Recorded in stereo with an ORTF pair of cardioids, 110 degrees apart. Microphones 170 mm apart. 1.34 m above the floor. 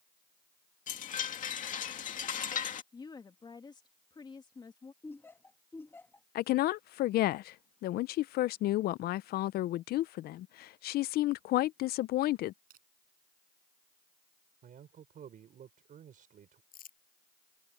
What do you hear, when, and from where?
0.9 s a chime: 50° left
2.9 s a woman speaking: 25° left
5.0 s laughter: 15° left
6.3 s a woman speaking: 65° left
12.7 s crushing: 60° right
14.6 s a man speaking: 55° right
16.7 s crumpling: 60° left